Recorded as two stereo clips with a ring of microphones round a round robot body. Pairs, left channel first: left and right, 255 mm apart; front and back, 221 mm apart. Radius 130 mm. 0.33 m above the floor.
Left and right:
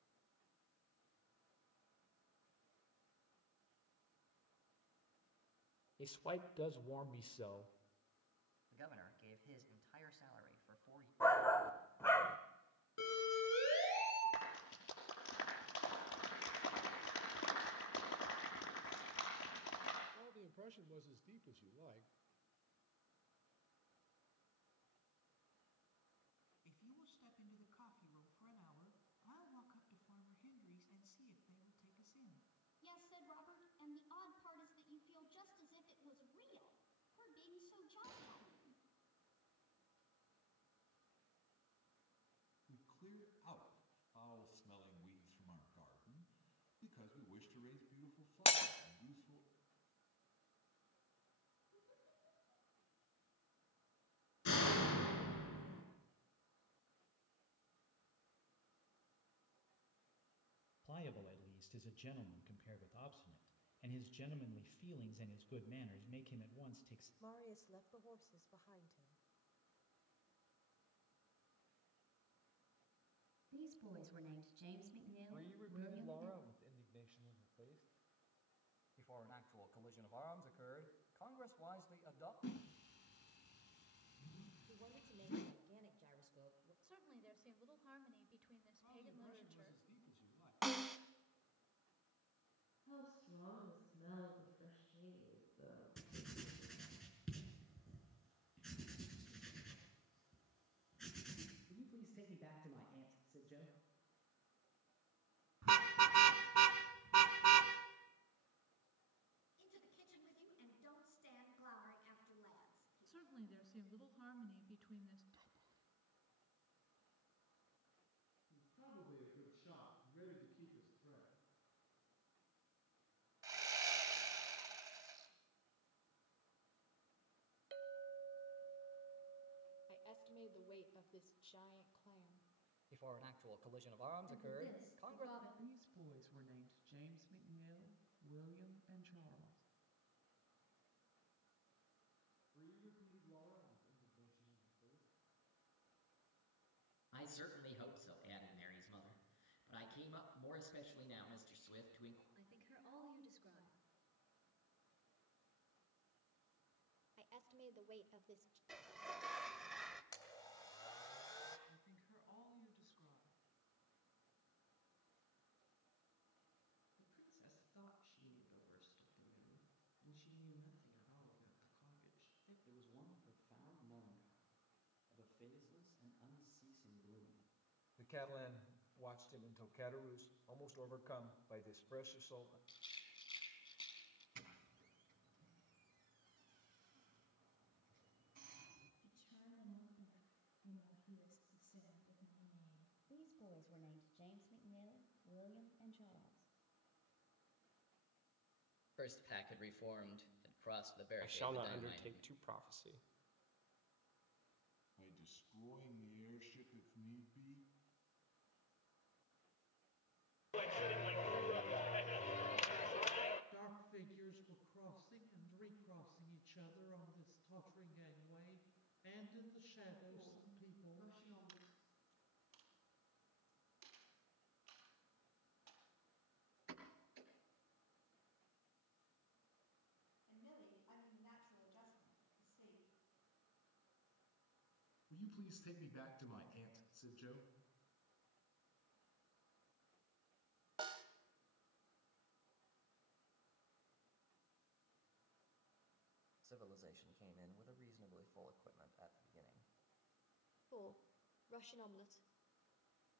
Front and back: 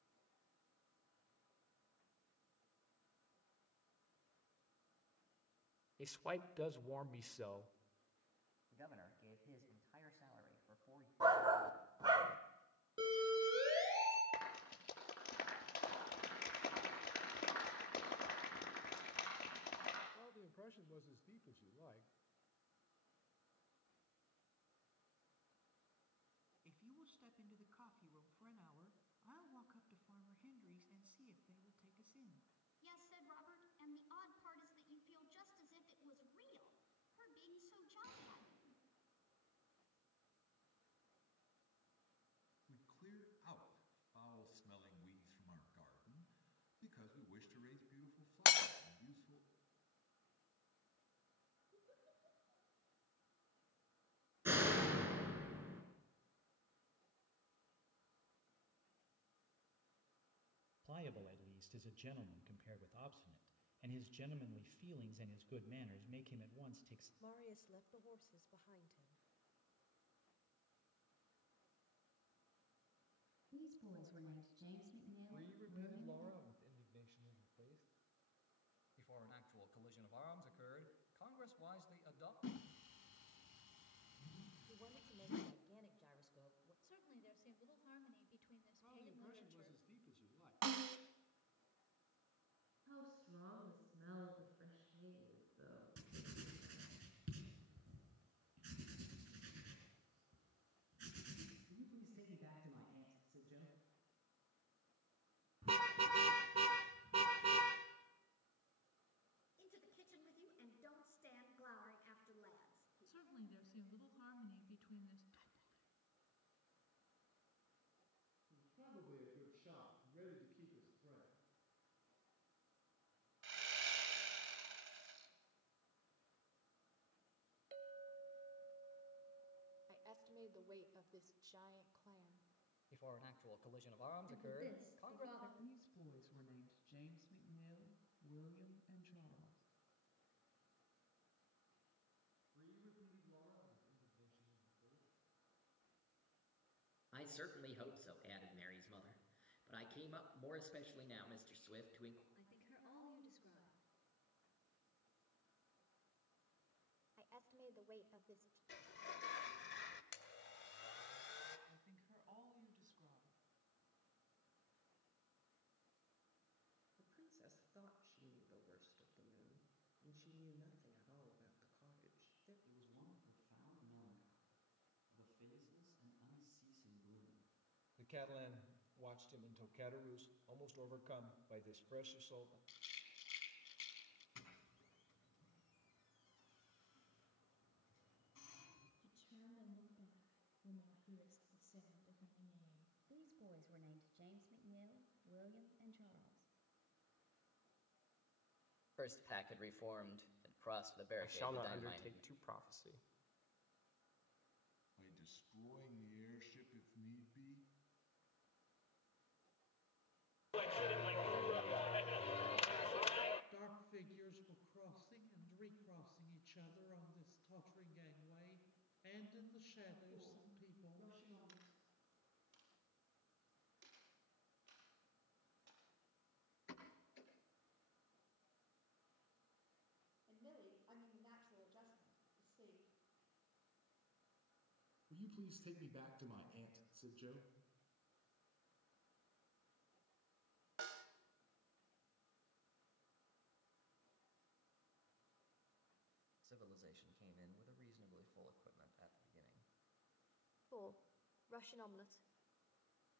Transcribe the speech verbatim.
A swipe does warm me so. The governor gave his entire salary for four years. Well, the impression was as deep as you like. If you will step into the coffee room for an hour, I'll walk up to Farmer Hendry's and see if they will take us in. Yes, said Robert, and the odd part is that you feel just as if it was real. We're being so jolly at home. We cleared out foul-smelling weeds from our garden because we wish to raise beautiful flowers and useful... Pliable, at least, is a gentleman compared with Obstinate, and his gentlemanly feelings and his good manners make him at once take... Marius left the horses behind him. These boys were named James McNeil, William... repeated Laura with indignation in her face. Before an actual collision of arms occurred, Congress wisely adopted... He wanted to make a gigantic gyroscope. Certainly there seemed little harmony between this well, pagan literature... was as deep as you like. How strong the smell of the fresh hay is, though. Will you please take me back to my aunt, said Joe. Into the kitchen with you, and don't stand glowering after lads. Certainly there seemed little harmony between this double. He's probably a good shot, ready to keep his prey. I estimated the weight of this giant clam. Before an actual collision of arms and occurred, this, Congress... The these boys were named James McNeil, William, and Charles. Will you repeat Laura with indignation in her face? I certainly hope so, added Mary's mother. But I came up more especially now, Mister Swift, to inquire... I think her all you describe. I estimated the weight of this... I think her all you describe. The princess thought she knew the worst of the moon, and she knew nothing at all about the cottage. Yet there was one profound melancholy, of a phaseless and unceasing gloom. The Catalan watched him until Caderousse, almost overcome by this fresh assault... He turned and looked back. And thou hearest the sound of my name. These boys were named James McNeil, William, and Charles. First Pack had reformed, had crossed the barricade. I shall not undertake to prophecy. By destroying the airship if need be? Dark figures were crossing and recrossing each other on this tottering gangway. And in the shadows, some people rushing on. And Millie, I mean the natural adjustment, asleep. Will you please take me back to my aunt, said Joe. Civilization came in with a reasonably full equipment at the beginning. Full Russian omelette.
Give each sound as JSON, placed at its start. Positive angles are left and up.
{"t": 6.0, "sound": "a man speaking", "azimuth_deg": 95, "distance_m": 1.0}
{"t": 8.7, "sound": "a man speaking", "azimuth_deg": -100, "distance_m": 2.0}
{"t": 11.2, "sound": "a shout", "azimuth_deg": 155, "distance_m": 0.8}
{"t": 13.0, "sound": "a siren", "azimuth_deg": 110, "distance_m": 7.5}
{"t": 14.3, "sound": "a clap", "azimuth_deg": 50, "distance_m": 6.5}
{"t": 20.1, "sound": "a man speaking", "azimuth_deg": -70, "distance_m": 0.9}
{"t": 26.6, "sound": "a man speaking", "azimuth_deg": 95, "distance_m": 2.5}
{"t": 32.8, "sound": "a woman speaking", "azimuth_deg": 20, "distance_m": 3.0}
{"t": 38.0, "sound": "a gunshot", "azimuth_deg": -165, "distance_m": 5.0}
{"t": 42.7, "sound": "a man speaking", "azimuth_deg": 25, "distance_m": 3.0}
{"t": 48.5, "sound": "breaking glass", "azimuth_deg": 20, "distance_m": 1.3}
{"t": 51.7, "sound": "a giggle", "azimuth_deg": 115, "distance_m": 6.0}
{"t": 54.5, "sound": "a door slam", "azimuth_deg": 100, "distance_m": 4.0}
{"t": 60.8, "sound": "a man speaking", "azimuth_deg": 140, "distance_m": 1.3}
{"t": 67.2, "sound": "a woman speaking", "azimuth_deg": 20, "distance_m": 1.1}
{"t": 73.5, "sound": "a woman speaking", "azimuth_deg": -105, "distance_m": 3.5}
{"t": 75.3, "sound": "a man speaking", "azimuth_deg": -175, "distance_m": 1.4}
{"t": 79.0, "sound": "a man speaking", "azimuth_deg": 10, "distance_m": 2.0}
{"t": 82.4, "sound": "a whoosh", "azimuth_deg": 35, "distance_m": 0.6}
{"t": 84.7, "sound": "a woman speaking", "azimuth_deg": -90, "distance_m": 1.6}
{"t": 86.8, "sound": "a woman speaking", "azimuth_deg": -5, "distance_m": 1.7}
{"t": 88.8, "sound": "a man speaking", "azimuth_deg": 85, "distance_m": 4.0}
{"t": 90.6, "sound": "a snare drum", "azimuth_deg": 180, "distance_m": 1.2}
{"t": 92.9, "sound": "a woman speaking", "azimuth_deg": 155, "distance_m": 4.5}
{"t": 96.0, "sound": "writing", "azimuth_deg": 180, "distance_m": 4.0}
{"t": 101.7, "sound": "a man speaking", "azimuth_deg": 180, "distance_m": 5.0}
{"t": 105.6, "sound": "a car horn", "azimuth_deg": -110, "distance_m": 2.0}
{"t": 109.6, "sound": "a woman speaking", "azimuth_deg": 80, "distance_m": 6.5}
{"t": 113.1, "sound": "a woman speaking", "azimuth_deg": 0, "distance_m": 3.5}
{"t": 115.3, "sound": "whispering", "azimuth_deg": -15, "distance_m": 2.5}
{"t": 118.5, "sound": "a man speaking", "azimuth_deg": 130, "distance_m": 7.0}
{"t": 123.4, "sound": "sawing", "azimuth_deg": -165, "distance_m": 2.5}
{"t": 127.7, "sound": "a clink", "azimuth_deg": -130, "distance_m": 0.9}
{"t": 129.9, "sound": "a woman speaking", "azimuth_deg": 130, "distance_m": 1.5}
{"t": 132.9, "sound": "a man speaking", "azimuth_deg": -40, "distance_m": 1.4}
{"t": 134.3, "sound": "a woman speaking", "azimuth_deg": 130, "distance_m": 6.5}
{"t": 135.6, "sound": "a woman speaking", "azimuth_deg": -50, "distance_m": 1.8}
{"t": 142.5, "sound": "a man speaking", "azimuth_deg": 165, "distance_m": 4.5}
{"t": 147.1, "sound": "a man speaking", "azimuth_deg": 85, "distance_m": 5.0}
{"t": 152.3, "sound": "a woman speaking", "azimuth_deg": -45, "distance_m": 4.5}
{"t": 157.2, "sound": "a woman speaking", "azimuth_deg": -115, "distance_m": 1.0}
{"t": 158.7, "sound": "a sliding door", "azimuth_deg": 0, "distance_m": 1.0}
{"t": 160.1, "sound": "a blender", "azimuth_deg": 15, "distance_m": 2.5}
{"t": 161.7, "sound": "a woman speaking", "azimuth_deg": 130, "distance_m": 3.0}
{"t": 167.0, "sound": "a woman speaking", "azimuth_deg": 105, "distance_m": 6.5}
{"t": 172.7, "sound": "a man speaking", "azimuth_deg": 175, "distance_m": 9.5}
{"t": 178.0, "sound": "a man speaking", "azimuth_deg": 160, "distance_m": 1.7}
{"t": 182.7, "sound": "a rattle", "azimuth_deg": 20, "distance_m": 1.8}
{"t": 184.3, "sound": "a doorbell", "azimuth_deg": -35, "distance_m": 4.0}
{"t": 189.0, "sound": "a woman speaking", "azimuth_deg": 65, "distance_m": 5.0}
{"t": 193.1, "sound": "a woman speaking", "azimuth_deg": 150, "distance_m": 1.5}
{"t": 199.0, "sound": "a man speaking", "azimuth_deg": 70, "distance_m": 1.4}
{"t": 201.2, "sound": "a man speaking", "azimuth_deg": -60, "distance_m": 0.9}
{"t": 205.0, "sound": "a man speaking", "azimuth_deg": 25, "distance_m": 3.0}
{"t": 210.5, "sound": "a clap", "azimuth_deg": 45, "distance_m": 0.9}
{"t": 213.5, "sound": "a man speaking", "azimuth_deg": 45, "distance_m": 5.0}
{"t": 220.1, "sound": "a woman speaking", "azimuth_deg": 125, "distance_m": 5.5}
{"t": 221.5, "sound": "a dropped coin", "azimuth_deg": -130, "distance_m": 4.0}
{"t": 226.7, "sound": "a pop", "azimuth_deg": -50, "distance_m": 3.5}
{"t": 230.3, "sound": "a woman speaking", "azimuth_deg": 110, "distance_m": 10.0}
{"t": 235.1, "sound": "a man speaking", "azimuth_deg": 115, "distance_m": 4.5}
{"t": 240.8, "sound": "a snare drum", "azimuth_deg": -160, "distance_m": 1.4}
{"t": 246.4, "sound": "a man speaking", "azimuth_deg": -165, "distance_m": 1.7}
{"t": 250.7, "sound": "a woman speaking", "azimuth_deg": 70, "distance_m": 1.0}